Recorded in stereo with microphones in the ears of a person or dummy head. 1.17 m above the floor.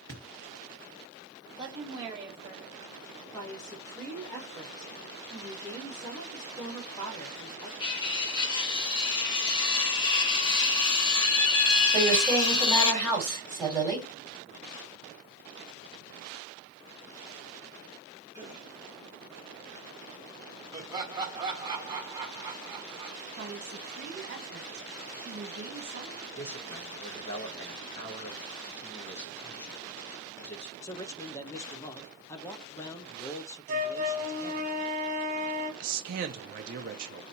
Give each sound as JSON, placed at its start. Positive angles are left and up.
{"t": 0.1, "sound": "a thud", "side_deg": 20, "distance_m": 1.1}
{"t": 1.6, "sound": "a woman speaking", "side_deg": -25, "distance_m": 1.6}
{"t": 3.3, "sound": "a woman speaking", "side_deg": 15, "distance_m": 2.5}
{"t": 7.8, "sound": "cutlery clinking", "side_deg": 25, "distance_m": 0.6}
{"t": 11.9, "sound": "a woman speaking", "side_deg": 10, "distance_m": 3.5}
{"t": 18.3, "sound": "a gasp", "side_deg": -20, "distance_m": 3.0}
{"t": 20.7, "sound": "laughter", "side_deg": -25, "distance_m": 1.4}
{"t": 23.4, "sound": "a woman speaking", "side_deg": -45, "distance_m": 1.4}
{"t": 26.4, "sound": "a man speaking", "side_deg": 45, "distance_m": 1.8}
{"t": 30.8, "sound": "a man speaking", "side_deg": 15, "distance_m": 0.5}
{"t": 33.7, "sound": "a flute", "side_deg": -45, "distance_m": 1.3}
{"t": 35.8, "sound": "a man speaking", "side_deg": -45, "distance_m": 0.5}